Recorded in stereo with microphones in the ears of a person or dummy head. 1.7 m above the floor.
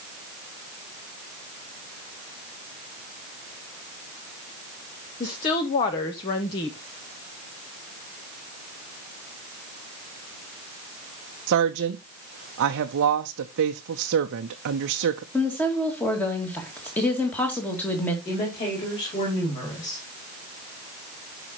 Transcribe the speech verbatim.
The stilled waters run deep. Sergeant, I have lost a faithful servant under circum... From the several foregoing facts, it is impossible to admit imitators were numerous.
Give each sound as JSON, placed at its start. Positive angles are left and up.
{"t": 5.2, "sound": "a woman speaking", "side_deg": 20, "distance_m": 0.6}
{"t": 11.5, "sound": "a woman speaking", "side_deg": -60, "distance_m": 0.6}
{"t": 15.3, "sound": "a woman speaking", "side_deg": 10, "distance_m": 2.5}
{"t": 18.2, "sound": "a woman speaking", "side_deg": 40, "distance_m": 5.0}